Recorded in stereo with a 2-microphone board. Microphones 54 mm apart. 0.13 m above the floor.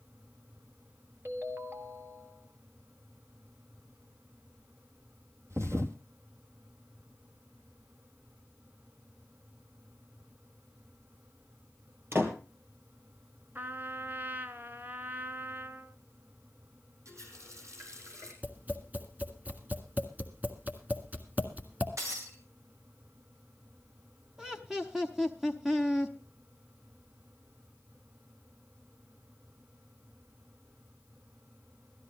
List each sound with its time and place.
1.2 s a ringtone: 50° right (ahead or behind), 1.5 m
5.5 s a thud: 60° right (ahead or behind), 1.4 m
12.1 s a door slam: 50° right (ahead or behind), 2.5 m
13.6 s a trumpet: 35° right (ahead or behind), 0.9 m
17.1 s a running tap: 70° right (ahead or behind), 4 m
18.4 s tapping: 30° right (ahead or behind), 1.8 m
22.0 s breaking glass: 75° right (ahead or behind), 6.5 m
24.4 s laughter: 10° right (ahead or behind), 1.1 m